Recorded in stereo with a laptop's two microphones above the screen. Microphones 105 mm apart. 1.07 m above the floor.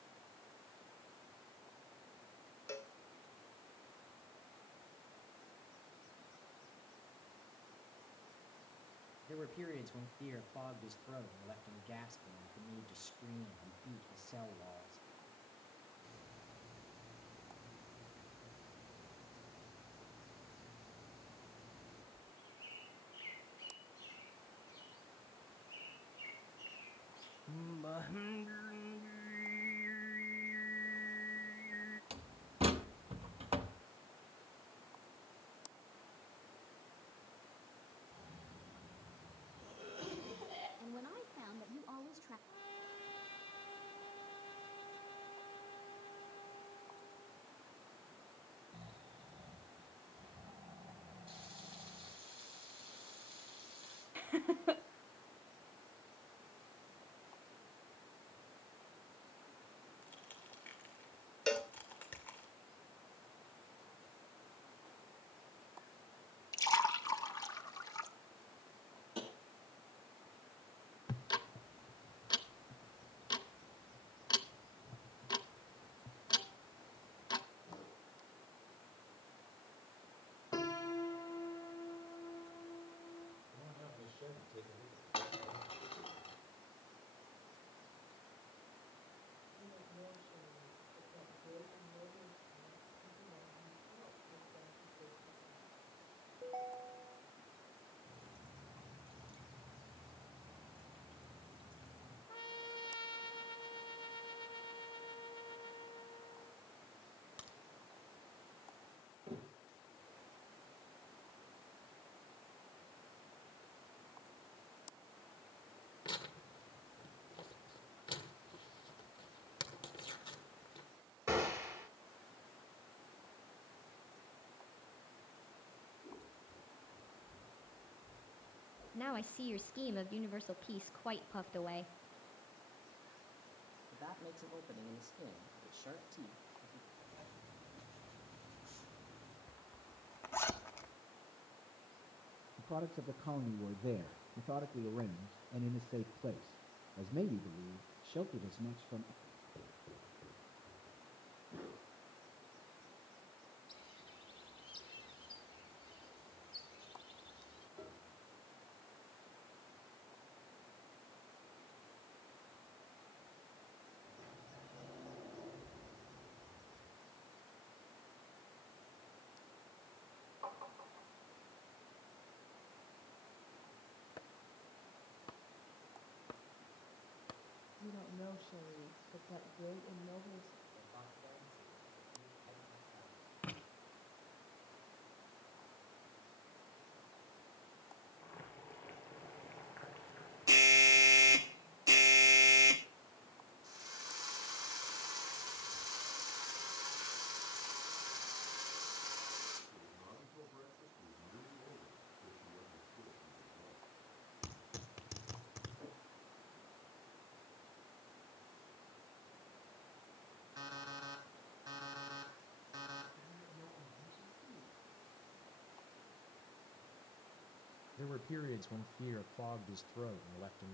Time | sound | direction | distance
2.7 | a cowbell | 25° left (ahead or behind) | 0.6 m
9.3 | a man speaking | 5° left (ahead or behind) | 1.0 m
16.0 | a hiss | centre (ahead or behind) | 7.5 m
22.1 | a bird | 35° left (ahead or behind) | 5.5 m
27.5 | singing | 20° left (ahead or behind) | 0.5 m
32.1 | a door slam | 80° right | 1.1 m
38.1 | a cough | 85° right | 5.5 m
40.8 | a woman speaking | 30° right (ahead or behind) | 1.5 m
42.5 | a trumpet | 70° left (ahead or behind) | 3 m
48.7 | snoring | 65° right (ahead or behind) | 1.7 m
51.3 | frying | 60° right (ahead or behind) | 7 m
54.1 | laughter | 20° right (ahead or behind) | 0.6 m
60.0 | crushing | 20° left (ahead or behind) | 2.5 m
61.5 | a cowbell | 5° left (ahead or behind) | 0.9 m
66.5 | a splash | 35° left (ahead or behind) | 0.7 m
69.2 | tapping | 70° right (ahead or behind) | 2.5 m
71.1 | ticking | 45° left (ahead or behind) | 0.7 m
77.7 | a whoosh | 45° left (ahead or behind) | 2.5 m
80.5 | a piano | 40° left (ahead or behind) | 0.9 m
83.5 | a man speaking | 65° right (ahead or behind) | 5.5 m
85.1 | breaking glass | 75° left (ahead or behind) | 3 m
89.6 | a woman speaking | 65° right (ahead or behind) | 4.5 m
96.4 | a ringtone | 50° right (ahead or behind) | 0.7 m
98.0 | dripping | 65° right (ahead or behind) | 4 m
102.3 | a trumpet | 50° left (ahead or behind) | 1.2 m
107.4 | a crack | 15° right (ahead or behind) | 2.5 m
109.3 | a thud | 80° right | 4.5 m
116.0 | tearing paper | 55° left (ahead or behind) | 1.6 m
121.3 | a gunshot | 35° right (ahead or behind) | 1.5 m
126.0 | scissors | 55° left (ahead or behind) | 5 m
128.9 | a woman speaking | 15° left (ahead or behind) | 0.7 m
133.9 | a man speaking | 40° right (ahead or behind) | 1.2 m
136.9 | writing | 70° right (ahead or behind) | 1.9 m
139.5 | a zipper | 25° left (ahead or behind) | 1.3 m
142.6 | a man speaking | 55° right (ahead or behind) | 0.6 m
149.2 | writing | 20° left (ahead or behind) | 5.5 m
151.5 | a whoosh | 20° right (ahead or behind) | 4.5 m
153.7 | a bird | 60° left (ahead or behind) | 1.3 m
157.8 | a piano | 40° right (ahead or behind) | 2.5 m
164.0 | a sliding door | 35° right (ahead or behind) | 7.5 m
170.4 | tapping | 65° right (ahead or behind) | 1.4 m
174.2 | chopping | 50° left (ahead or behind) | 0.5 m
177.8 | a woman speaking | 50° left (ahead or behind) | 2.0 m
180.8 | a man speaking | 85° right | 4.5 m
183.4 | writing | 15° left (ahead or behind) | 1.3 m
188.2 | boiling | 25° left (ahead or behind) | 4.5 m
190.5 | an alarm | 35° right (ahead or behind) | 0.5 m
193.6 | a drill | 40° right (ahead or behind) | 4.5 m
199.7 | a man speaking | 30° right (ahead or behind) | 9.5 m
204.4 | tearing paper | 35° right (ahead or behind) | 1.5 m
205.8 | a thud | 25° right (ahead or behind) | 8.5 m
210.6 | an alarm clock | 40° right (ahead or behind) | 4 m
213.2 | a woman speaking | 25° right (ahead or behind) | 7 m
218.0 | a man speaking | 45° left (ahead or behind) | 0.7 m